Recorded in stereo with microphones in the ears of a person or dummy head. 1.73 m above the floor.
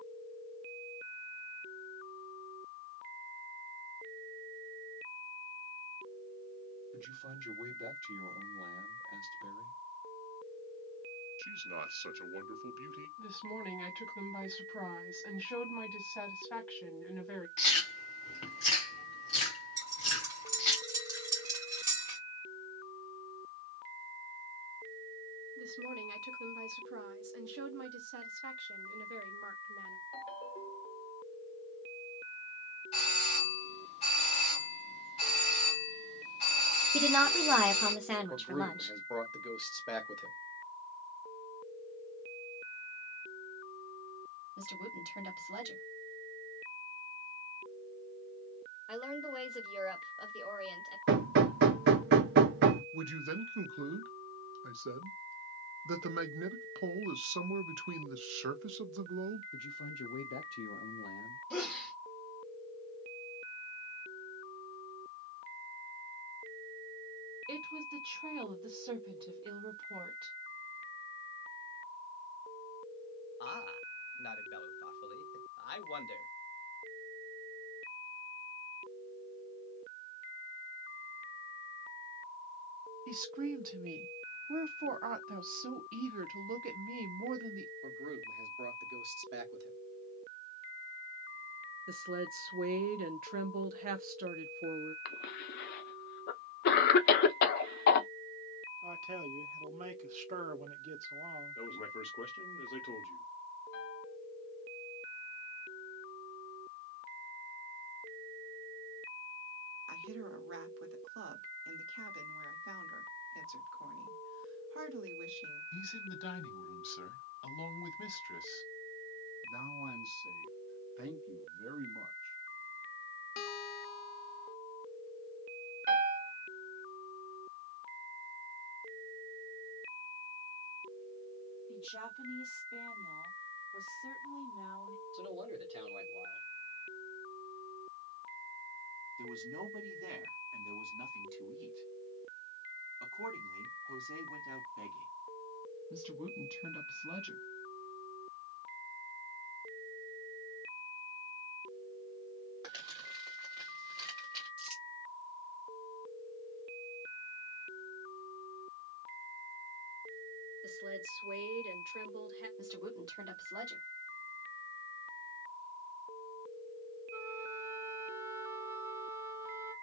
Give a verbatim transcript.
"Could you find your way back to your own land?" asked Barry. "She's not such a wonderful beauty." "This morning I took them by surprise, and showed my dissatisfaction in a very..." "This morning I took them by surprise, and showed my dissatisfaction in a very marked manner." He did not rely upon the sandwich for lunch. Has brought the ghosts back with him. Mister Wooten turned up his ledger. "I learned the ways of Europe, of the Orient, and..." "Would you then conclude," I said, "that the magnetic pole is somewhere between the surface of the globe?" "Could you find your way back to your own land?" "It was the trail of the serpent of ill report." "Ah," nodded Bellew thoughtfully. "I wonder." He screamed to me, "Wherefore art thou so eager to look at me more than the..." "Or groom has brought the ghosts back with him." The sled swayed and trembled, half started forward. "I tell you, it'll make a stir when it gets along." "That was my first question, as I told you." "I hit her a rap with a club in the cabin where I found her," answered Corny, heartily wishing... "He's in the dining room, sir, along with Mistress." "Now I'm safe. Thank you very much." The Japanese spaniel was certainly known... So no wonder the town went wild. There was nobody there, and there was nothing to eat. Accordingly, Jose went out begging. Mister Wooten turned up his ledger. The sled swayed and trembled. Mister Wooten turned up his ledger.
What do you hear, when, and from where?
6.9 s a man speaking: 50° right (ahead or behind), 1.3 m
11.4 s a man speaking: 60° right (ahead or behind), 0.7 m
13.2 s a woman speaking: 10° left (ahead or behind), 1.4 m
17.6 s chewing: 45° left (ahead or behind), 1.4 m
19.8 s cutlery clinking: 20° right (ahead or behind), 1.6 m
25.6 s a woman speaking: 75° right (ahead or behind), 0.9 m
30.1 s a ringtone: 35° left (ahead or behind), 1.1 m
32.9 s a doorbell: 35° left (ahead or behind), 1.4 m
36.9 s a woman speaking: centre (ahead or behind), 0.7 m
38.3 s a man speaking: 5° left (ahead or behind), 0.9 m
44.6 s a woman speaking: 50° right (ahead or behind), 1.2 m
48.9 s a woman speaking: centre (ahead or behind), 0.9 m
51.1 s hammering: 70° right (ahead or behind), 0.6 m
52.9 s a man speaking: 80° right, 0.7 m
59.5 s a man speaking: 85° left, 0.5 m
61.5 s a sneeze: 5° left (ahead or behind), 0.8 m
67.5 s a woman speaking: 25° right (ahead or behind), 1.0 m
73.4 s a man speaking: 65° left (ahead or behind), 0.9 m
83.1 s a woman speaking: 50° right (ahead or behind), 0.5 m
87.8 s a man speaking: 70° right (ahead or behind), 1.1 m
91.9 s a woman speaking: 50° right (ahead or behind), 0.6 m
95.0 s a cough: 60° left (ahead or behind), 0.7 m
98.8 s a man speaking: 45° right (ahead or behind), 0.8 m
101.5 s a man speaking: 40° left (ahead or behind), 1.0 m
103.7 s a piano: 70° left (ahead or behind), 0.9 m
109.9 s a woman speaking: 85° right, 1.1 m
115.7 s a man speaking: 80° left, 0.9 m
119.4 s a man speaking: 55° right (ahead or behind), 1.6 m
123.4 s a guitar: 55° left (ahead or behind), 0.5 m
125.9 s a piano: 55° right (ahead or behind), 1.5 m
131.7 s a woman speaking: 40° left (ahead or behind), 1.2 m
135.1 s a man speaking: 40° right (ahead or behind), 1.7 m
139.2 s a man speaking: 70° right (ahead or behind), 1.1 m
145.9 s a woman speaking: 30° right (ahead or behind), 1.8 m
152.6 s crumpling: 25° right (ahead or behind), 1.7 m
154.6 s crumpling: 5° right (ahead or behind), 1.1 m
160.6 s a woman speaking: 65° right (ahead or behind), 1.4 m
162.6 s a woman speaking: 20° right (ahead or behind), 1.5 m
167.1 s a flute: 15° right (ahead or behind), 0.5 m